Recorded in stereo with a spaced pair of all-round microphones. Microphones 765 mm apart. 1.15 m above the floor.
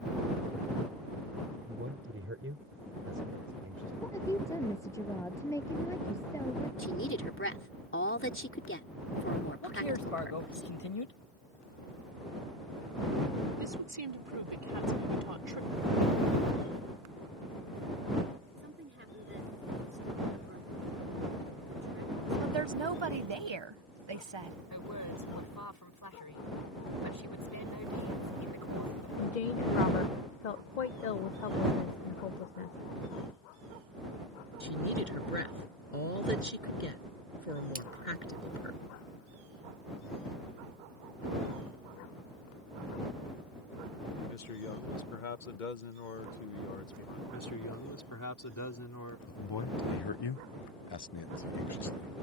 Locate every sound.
1.6 s a man speaking: 15° right (ahead or behind)
4.0 s a woman speaking: 5° left (ahead or behind)
6.8 s a woman speaking: 15° left (ahead or behind)
9.6 s a man speaking: 45° left (ahead or behind)
13.6 s a woman speaking: 40° right (ahead or behind)
18.6 s a woman speaking: 15° right (ahead or behind)
22.4 s a woman speaking: 35° right (ahead or behind)
24.7 s a woman speaking: 25° left (ahead or behind)
29.2 s a woman speaking: 70° left (ahead or behind)
34.6 s a woman speaking: 75° left (ahead or behind)
37.8 s a splash: 65° right (ahead or behind)
44.3 s a man speaking: 80° left
47.3 s a man speaking: 25° left (ahead or behind)
49.3 s a man speaking: 35° left (ahead or behind)